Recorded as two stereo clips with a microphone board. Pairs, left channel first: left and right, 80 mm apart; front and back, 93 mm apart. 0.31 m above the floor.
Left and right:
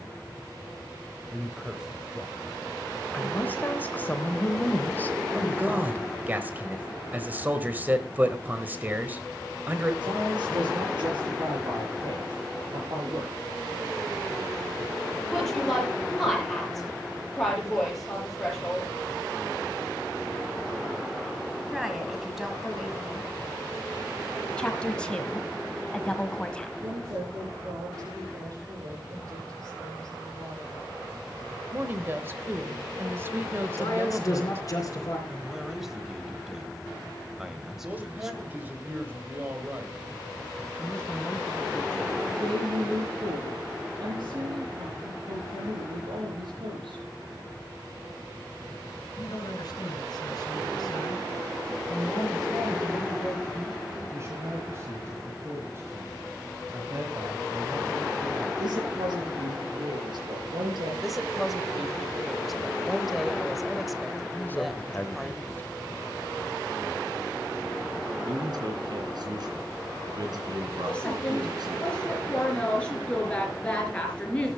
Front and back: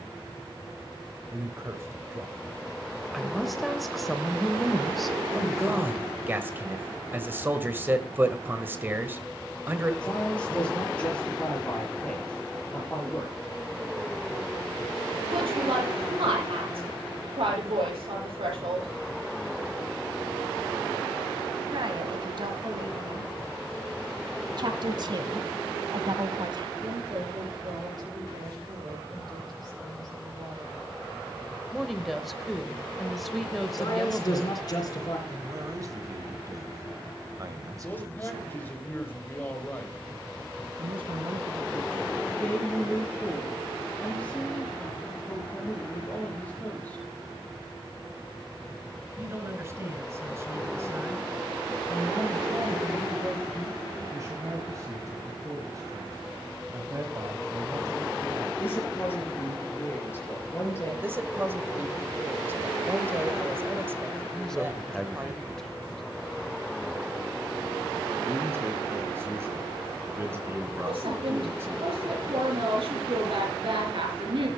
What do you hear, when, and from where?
1.3 s a man speaking: 165° right, 1.2 m
3.1 s a woman speaking: 90° left, 1.0 m
5.3 s a man speaking: 135° right, 1.4 m
10.0 s a man speaking: 75° right, 7.5 m
15.3 s a woman speaking: 175° left, 7 m
21.7 s a woman speaking: 175° right, 2.5 m
24.6 s a woman speaking: 165° left, 1.4 m
26.8 s a woman speaking: 135° right, 9.5 m
31.7 s a woman speaking: 90° right, 0.9 m
33.8 s a man speaking: 45° left, 4 m
35.3 s a man speaking: 175° right, 1.4 m
37.8 s a man speaking: 50° right, 1.6 m
40.8 s a man speaking: 165° left, 3 m
42.2 s a woman speaking: 75° right, 7.5 m
49.2 s a man speaking: 120° left, 4 m
51.9 s a woman speaking: 125° right, 10 m
54.1 s a man speaking: 135° right, 1.6 m
58.6 s a woman speaking: 65° right, 5.5 m
61.0 s a woman speaking: straight behind, 0.9 m
64.3 s a man speaking: 80° left, 0.9 m
68.2 s a man speaking: 115° right, 3 m
70.9 s a woman speaking: 165° left, 4.5 m